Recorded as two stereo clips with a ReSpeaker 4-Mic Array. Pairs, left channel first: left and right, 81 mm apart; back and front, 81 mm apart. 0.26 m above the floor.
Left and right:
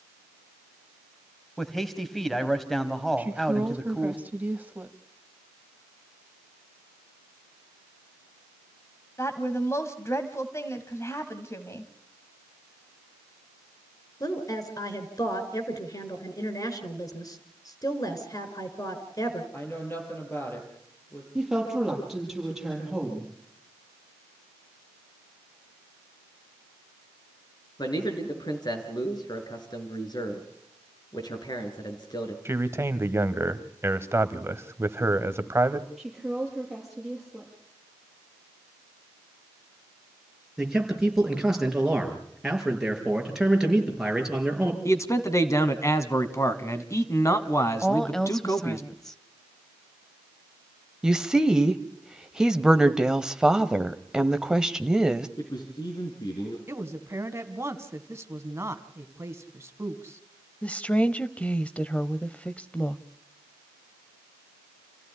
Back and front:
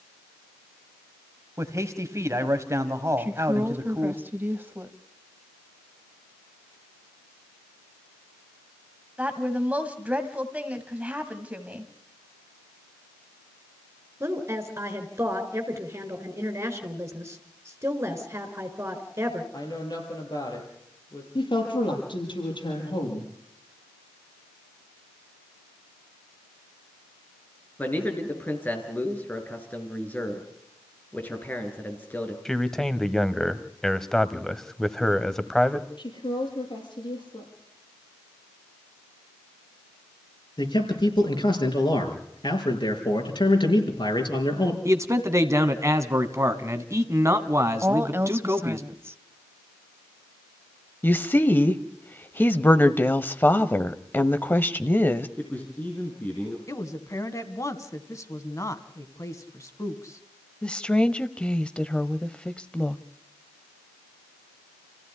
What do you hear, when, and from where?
1.6 s a man speaking: 5° left, 1.9 m
3.2 s a woman speaking: 40° right, 1.4 m
9.2 s a woman speaking: 65° left, 2.0 m
14.2 s a woman speaking: 55° left, 4 m
19.5 s a woman speaking: 150° left, 7 m
21.4 s a woman speaking: 175° right, 6.5 m
27.8 s a man speaking: 115° left, 5 m
32.5 s a man speaking: 100° right, 1.2 m
36.0 s a woman speaking: straight behind, 7.5 m
40.6 s a man speaking: 175° right, 4.5 m
44.9 s a man speaking: 45° left, 1.8 m
47.8 s a woman speaking: 10° left, 1.1 m
51.0 s a woman speaking: 160° right, 1.0 m
55.4 s a man speaking: 110° left, 3.5 m
56.7 s a woman speaking: 140° right, 2 m
60.6 s a woman speaking: 125° left, 0.9 m